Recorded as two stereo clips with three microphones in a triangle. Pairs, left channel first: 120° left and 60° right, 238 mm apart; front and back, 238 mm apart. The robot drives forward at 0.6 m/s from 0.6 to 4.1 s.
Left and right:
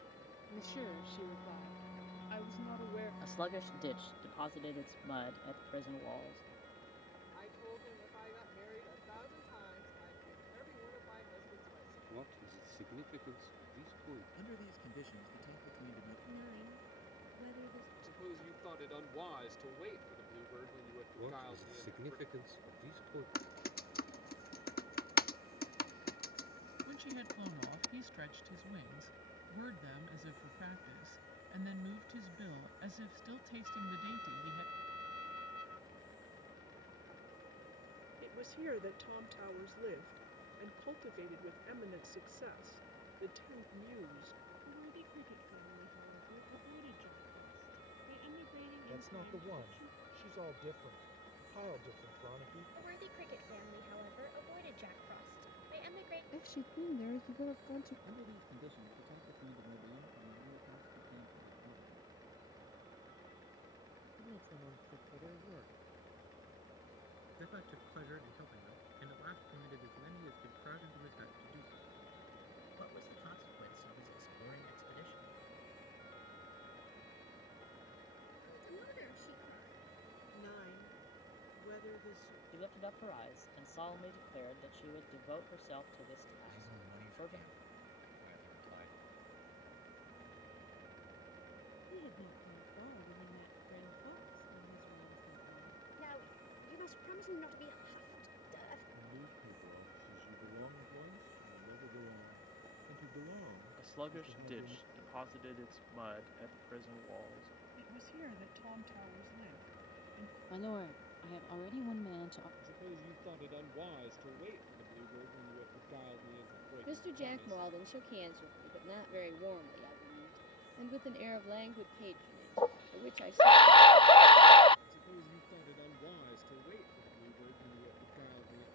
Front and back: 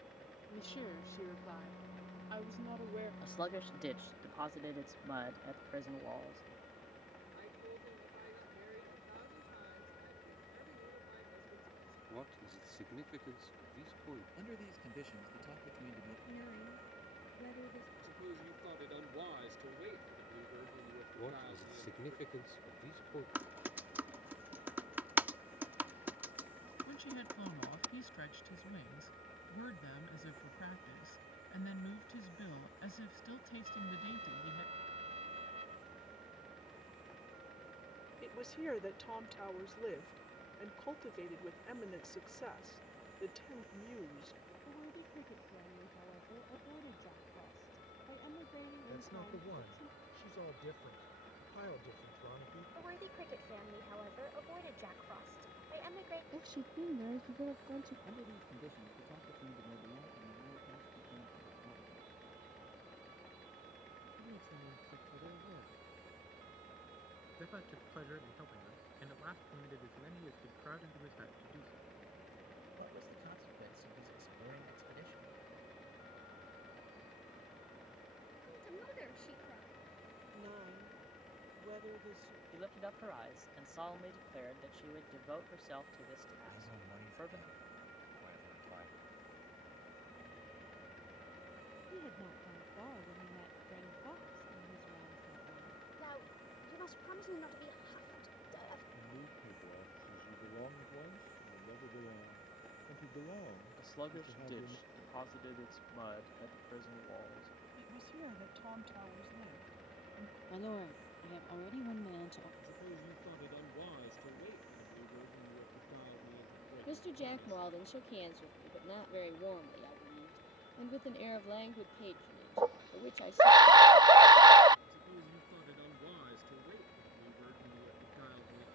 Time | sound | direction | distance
0.5 | a woman speaking | 50° left | ?
3.2 | a man speaking | 35° left | ?
7.3 | a woman speaking | 155° right | ?
12.1 | a man speaking | 95° right | ?
14.4 | a man speaking | 90° left | ?
16.3 | a woman speaking | 45° right | ?
18.0 | a man speaking | 150° right | ?
21.2 | a man speaking | 55° right | ?
23.4 | typing on a keyboard | 100° left | ?
26.9 | a woman speaking | 25° right | ?
33.6 | a trumpet | 115° left | ?
38.2 | a woman speaking | 90° right | ?
44.6 | a woman speaking | 75° right | ?
48.9 | a man speaking | straight ahead | ?
52.8 | a woman speaking | 100° right | ?
56.3 | a woman speaking | 120° left | ?
58.0 | a man speaking | 100° right | ?
64.2 | a man speaking | 140° right | ?
67.4 | a man speaking | 95° right | ?
72.8 | a man speaking | 135° left | ?
78.4 | a woman speaking | 85° left | ?
80.3 | a woman speaking | 120° left | ?
82.5 | a man speaking | 95° left | ?
86.5 | a man speaking | 105° right | ?
91.9 | a woman speaking | 85° left | ?
96.0 | a woman speaking | 70° left | ?
98.9 | a man speaking | 55° right | ?
103.8 | a man speaking | 15° left | ?
107.8 | a woman speaking | 115° right | ?
110.5 | a woman speaking | 55° left | ?
112.6 | a man speaking | straight ahead | ?
116.9 | a woman speaking | 40° right | ?
122.6 | a scream | 140° left | ?
124.8 | a man speaking | 175° left | ?